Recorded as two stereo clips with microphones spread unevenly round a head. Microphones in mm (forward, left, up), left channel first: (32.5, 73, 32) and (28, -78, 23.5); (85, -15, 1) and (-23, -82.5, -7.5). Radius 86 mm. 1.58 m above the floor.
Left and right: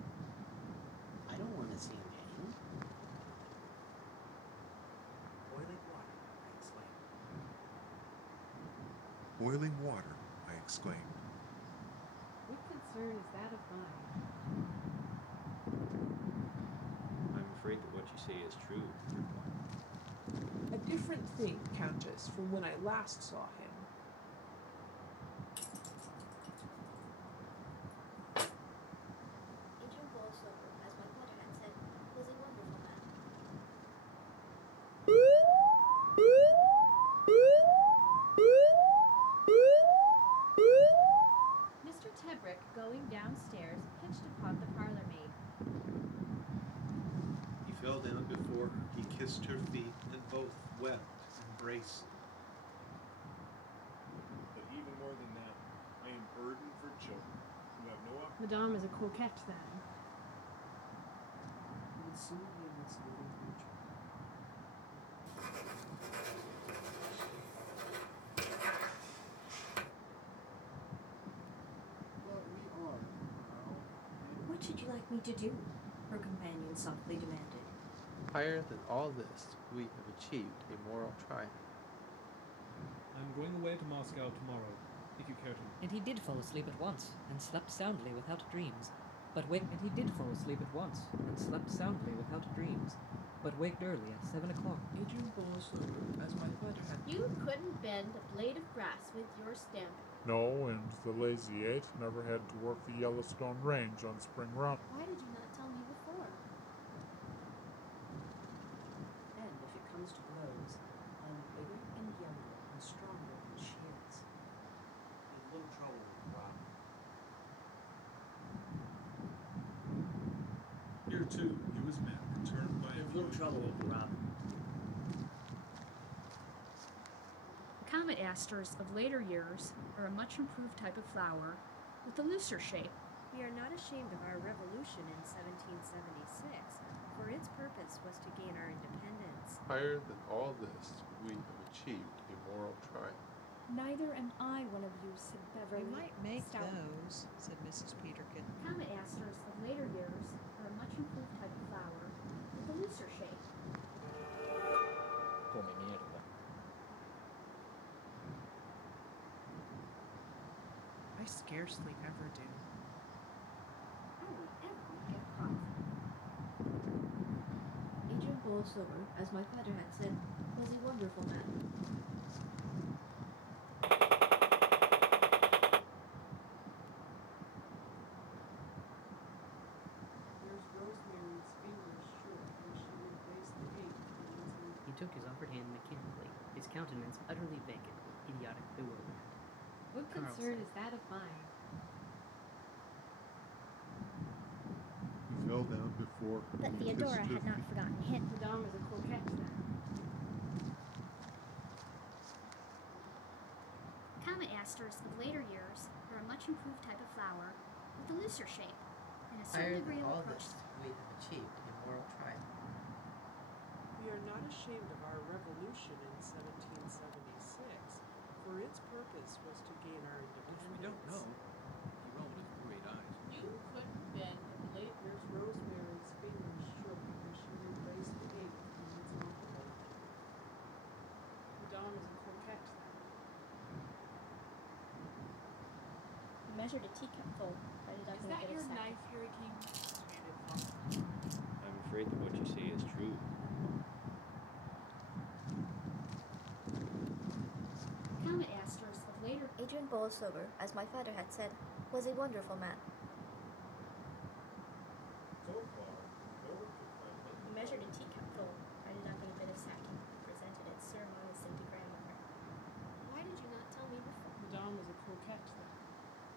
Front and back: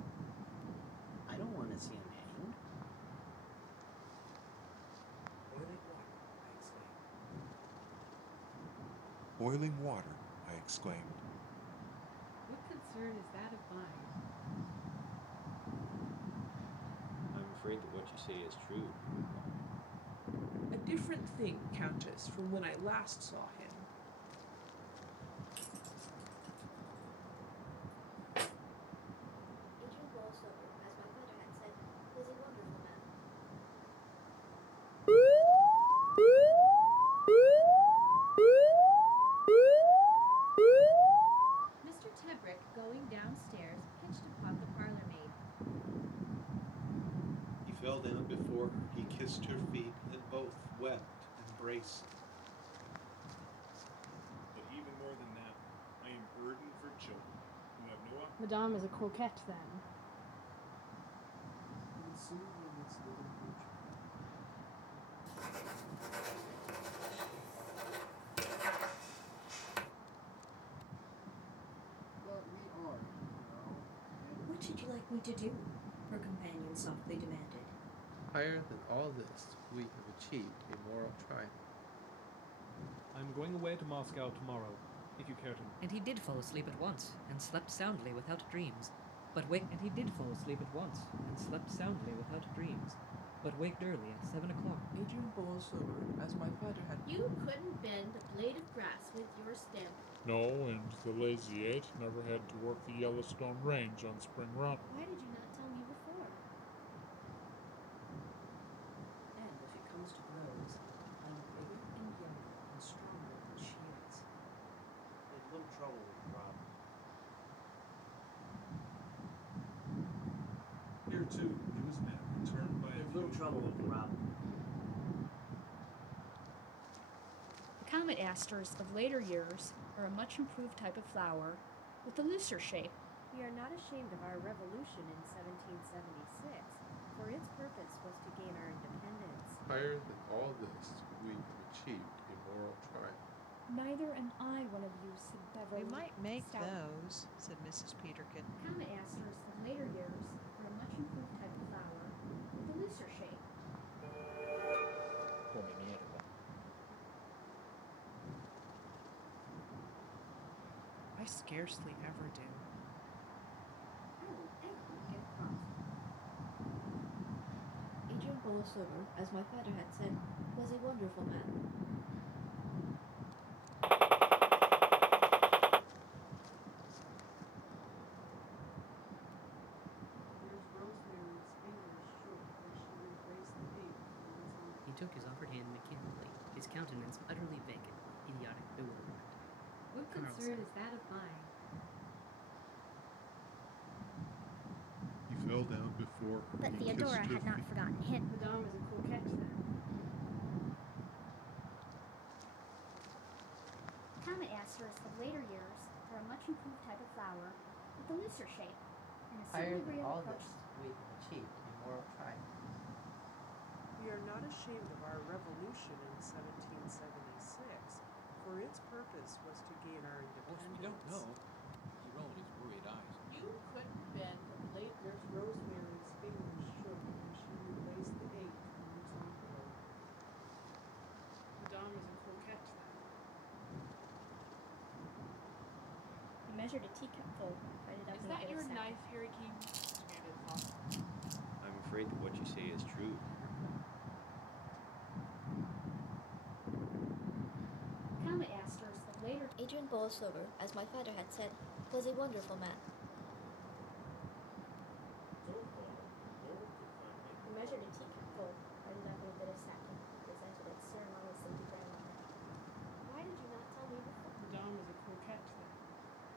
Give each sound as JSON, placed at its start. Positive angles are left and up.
{"t": 1.3, "sound": "a man speaking", "azimuth_deg": -40, "distance_m": 1.4}
{"t": 5.5, "sound": "a man speaking", "azimuth_deg": 175, "distance_m": 5.5}
{"t": 9.4, "sound": "a man speaking", "azimuth_deg": -110, "distance_m": 1.0}
{"t": 12.5, "sound": "a woman speaking", "azimuth_deg": -165, "distance_m": 1.6}
{"t": 17.3, "sound": "a man speaking", "azimuth_deg": -95, "distance_m": 1.9}
{"t": 20.7, "sound": "a woman speaking", "azimuth_deg": -165, "distance_m": 2.0}
{"t": 25.6, "sound": "keys jangling", "azimuth_deg": 155, "distance_m": 4.0}
{"t": 29.8, "sound": "a woman speaking", "azimuth_deg": 150, "distance_m": 5.0}
{"t": 35.1, "sound": "an alarm", "azimuth_deg": -45, "distance_m": 0.9}
{"t": 41.8, "sound": "a woman speaking", "azimuth_deg": 175, "distance_m": 1.9}
{"t": 47.7, "sound": "a man speaking", "azimuth_deg": -110, "distance_m": 3.0}
{"t": 54.5, "sound": "a man speaking", "azimuth_deg": -165, "distance_m": 2.5}
{"t": 58.4, "sound": "a woman speaking", "azimuth_deg": -90, "distance_m": 0.8}
{"t": 62.0, "sound": "a man speaking", "azimuth_deg": 135, "distance_m": 4.0}
{"t": 65.3, "sound": "writing", "azimuth_deg": -55, "distance_m": 3.5}
{"t": 72.2, "sound": "a man speaking", "azimuth_deg": -35, "distance_m": 4.5}
{"t": 74.5, "sound": "a woman speaking", "azimuth_deg": 180, "distance_m": 5.0}
{"t": 78.3, "sound": "a man speaking", "azimuth_deg": 180, "distance_m": 0.8}
{"t": 83.1, "sound": "a man speaking", "azimuth_deg": -65, "distance_m": 1.1}
{"t": 85.8, "sound": "a man speaking", "azimuth_deg": -150, "distance_m": 1.0}
{"t": 89.7, "sound": "a man speaking", "azimuth_deg": 160, "distance_m": 0.6}
{"t": 95.0, "sound": "a woman speaking", "azimuth_deg": -80, "distance_m": 1.7}
{"t": 97.1, "sound": "a woman speaking", "azimuth_deg": 175, "distance_m": 3.0}
{"t": 100.2, "sound": "a man speaking", "azimuth_deg": 20, "distance_m": 0.8}
{"t": 104.9, "sound": "a woman speaking", "azimuth_deg": 160, "distance_m": 1.7}
{"t": 109.4, "sound": "a woman speaking", "azimuth_deg": 180, "distance_m": 4.5}
{"t": 115.3, "sound": "a man speaking", "azimuth_deg": -80, "distance_m": 4.0}
{"t": 121.1, "sound": "a man speaking", "azimuth_deg": 140, "distance_m": 5.5}
{"t": 123.0, "sound": "a man speaking", "azimuth_deg": 135, "distance_m": 4.0}
{"t": 127.8, "sound": "a woman speaking", "azimuth_deg": -120, "distance_m": 1.1}
{"t": 133.3, "sound": "a woman speaking", "azimuth_deg": 130, "distance_m": 1.0}
{"t": 139.7, "sound": "a man speaking", "azimuth_deg": 180, "distance_m": 1.5}
{"t": 143.7, "sound": "a woman speaking", "azimuth_deg": 150, "distance_m": 1.3}
{"t": 145.8, "sound": "a woman speaking", "azimuth_deg": -65, "distance_m": 0.9}
{"t": 148.5, "sound": "a woman speaking", "azimuth_deg": 165, "distance_m": 1.8}
{"t": 154.0, "sound": "a whoosh", "azimuth_deg": 150, "distance_m": 3.5}
{"t": 155.5, "sound": "a man speaking", "azimuth_deg": 155, "distance_m": 0.6}
{"t": 161.2, "sound": "a woman speaking", "azimuth_deg": -130, "distance_m": 0.9}
{"t": 164.2, "sound": "a woman speaking", "azimuth_deg": 170, "distance_m": 5.0}
{"t": 168.1, "sound": "a woman speaking", "azimuth_deg": -120, "distance_m": 1.7}
{"t": 173.8, "sound": "a gunshot", "azimuth_deg": -70, "distance_m": 0.5}
{"t": 180.4, "sound": "a woman speaking", "azimuth_deg": 140, "distance_m": 4.5}
{"t": 184.9, "sound": "a man speaking", "azimuth_deg": -175, "distance_m": 1.0}
{"t": 189.9, "sound": "a woman speaking", "azimuth_deg": 180, "distance_m": 1.7}
{"t": 195.3, "sound": "a man speaking", "azimuth_deg": -165, "distance_m": 0.6}
{"t": 196.6, "sound": "a woman speaking", "azimuth_deg": -145, "distance_m": 0.6}
{"t": 198.3, "sound": "a woman speaking", "azimuth_deg": 175, "distance_m": 2.5}
{"t": 204.2, "sound": "a woman speaking", "azimuth_deg": 110, "distance_m": 1.4}
{"t": 209.5, "sound": "a man speaking", "azimuth_deg": 130, "distance_m": 2.0}
{"t": 214.0, "sound": "a woman speaking", "azimuth_deg": -35, "distance_m": 1.5}
{"t": 220.5, "sound": "a man speaking", "azimuth_deg": -100, "distance_m": 1.5}
{"t": 223.3, "sound": "a woman speaking", "azimuth_deg": -35, "distance_m": 3.0}
{"t": 225.0, "sound": "a woman speaking", "azimuth_deg": 155, "distance_m": 5.0}
{"t": 231.6, "sound": "a woman speaking", "azimuth_deg": -160, "distance_m": 2.5}
{"t": 236.5, "sound": "a woman speaking", "azimuth_deg": 155, "distance_m": 1.3}
{"t": 238.1, "sound": "a woman speaking", "azimuth_deg": -65, "distance_m": 3.5}
{"t": 239.6, "sound": "chewing", "azimuth_deg": -145, "distance_m": 1.3}
{"t": 241.6, "sound": "a man speaking", "azimuth_deg": -145, "distance_m": 0.9}
{"t": 248.1, "sound": "a woman speaking", "azimuth_deg": 135, "distance_m": 5.0}
{"t": 249.6, "sound": "a woman speaking", "azimuth_deg": -15, "distance_m": 1.3}
{"t": 255.4, "sound": "a man speaking", "azimuth_deg": 155, "distance_m": 3.0}
{"t": 257.5, "sound": "a woman speaking", "azimuth_deg": 140, "distance_m": 2.0}
{"t": 263.1, "sound": "a woman speaking", "azimuth_deg": 130, "distance_m": 1.5}
{"t": 264.4, "sound": "a woman speaking", "azimuth_deg": 150, "distance_m": 0.8}